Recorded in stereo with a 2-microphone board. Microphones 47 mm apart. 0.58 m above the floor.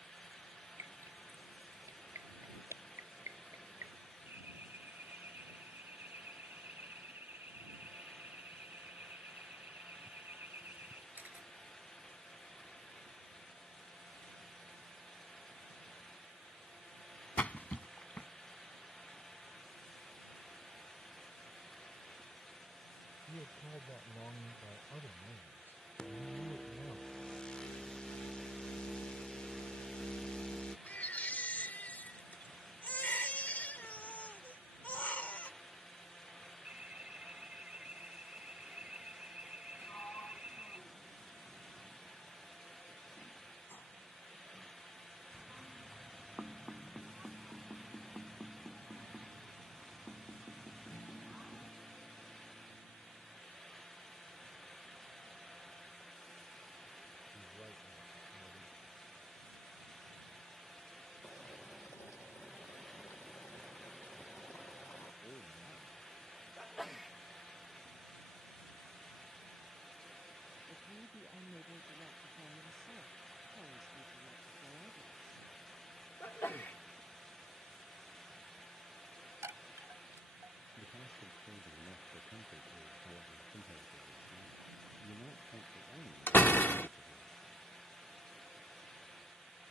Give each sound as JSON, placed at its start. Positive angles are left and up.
{"t": 0.8, "sound": "dripping", "side_deg": -80}
{"t": 4.3, "sound": "an alarm", "side_deg": -45}
{"t": 11.2, "sound": "a camera shutter", "side_deg": -45}
{"t": 17.4, "sound": "a splash", "side_deg": 35}
{"t": 23.3, "sound": "a man speaking", "side_deg": 50}
{"t": 26.0, "sound": "a microwave", "side_deg": 20}
{"t": 30.9, "sound": "a baby crying", "side_deg": 35}
{"t": 36.6, "sound": "an alarm", "side_deg": -30}
{"t": 39.8, "sound": "a sliding door", "side_deg": 45}
{"t": 45.3, "sound": "knocking", "side_deg": -20}
{"t": 50.9, "sound": "a guitar", "side_deg": 70}
{"t": 57.3, "sound": "a man speaking", "side_deg": -45}
{"t": 61.2, "sound": "boiling", "side_deg": 80}
{"t": 65.2, "sound": "a man speaking", "side_deg": 80}
{"t": 66.6, "sound": "a sneeze", "side_deg": -5}
{"t": 70.7, "sound": "a woman speaking", "side_deg": 10}
{"t": 76.2, "sound": "a sneeze", "side_deg": 50}
{"t": 79.4, "sound": "a chime", "side_deg": -75}
{"t": 80.8, "sound": "a man speaking", "side_deg": 65}
{"t": 86.3, "sound": "a door slam", "side_deg": 50}